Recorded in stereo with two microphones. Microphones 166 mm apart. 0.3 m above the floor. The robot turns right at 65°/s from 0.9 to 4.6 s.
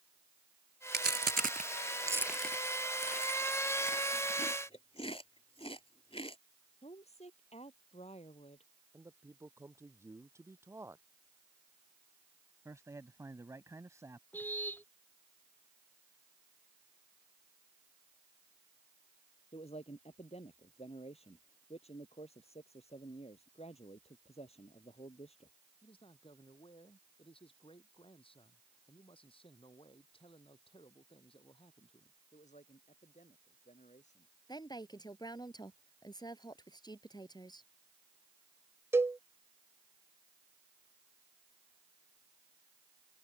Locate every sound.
0.9 s chewing: 85° right; by 6.4 s 35° left (ahead or behind)
6.8 s a woman speaking: 40° left (ahead or behind)
8.9 s a man speaking: 15° right (ahead or behind)
12.7 s a man speaking: 20° right (ahead or behind)
14.3 s a car horn: 10° left (ahead or behind)
19.5 s a man speaking: 40° left (ahead or behind)
25.8 s a man speaking: 35° left (ahead or behind)
32.3 s a man speaking: 45° left (ahead or behind)
34.5 s a woman speaking: 25° left (ahead or behind)
38.9 s a cowbell: 15° right (ahead or behind)